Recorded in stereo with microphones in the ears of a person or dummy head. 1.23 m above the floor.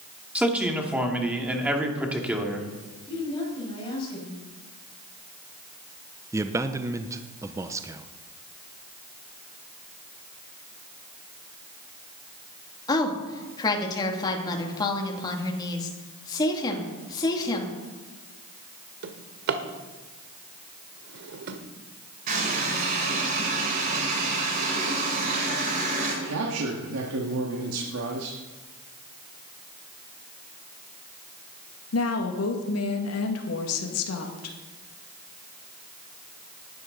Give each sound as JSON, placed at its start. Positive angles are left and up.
{"t": 0.3, "sound": "a man speaking", "side_deg": 0, "distance_m": 2.5}
{"t": 3.1, "sound": "a woman speaking", "side_deg": 35, "distance_m": 6.0}
{"t": 6.3, "sound": "a man speaking", "side_deg": -10, "distance_m": 0.7}
{"t": 12.9, "sound": "a woman speaking", "side_deg": 30, "distance_m": 2.5}
{"t": 19.0, "sound": "a drawer", "side_deg": -55, "distance_m": 1.4}
{"t": 22.3, "sound": "a running tap", "side_deg": -40, "distance_m": 7.5}
{"t": 26.2, "sound": "a man speaking", "side_deg": -90, "distance_m": 2.0}
{"t": 31.9, "sound": "a woman speaking", "side_deg": 70, "distance_m": 2.0}